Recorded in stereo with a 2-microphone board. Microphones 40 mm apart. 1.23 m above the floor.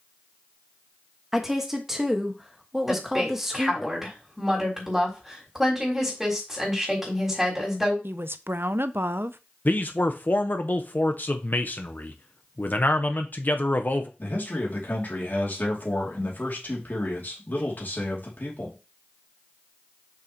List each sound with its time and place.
1.3 s a woman speaking: 5° right (ahead or behind), 1.6 m
2.9 s a woman speaking: 5° right (ahead or behind), 4 m
8.0 s a woman speaking: 65° right (ahead or behind), 0.5 m
9.7 s a man speaking: 45° left (ahead or behind), 0.9 m
14.2 s a man speaking: 50° left (ahead or behind), 2.5 m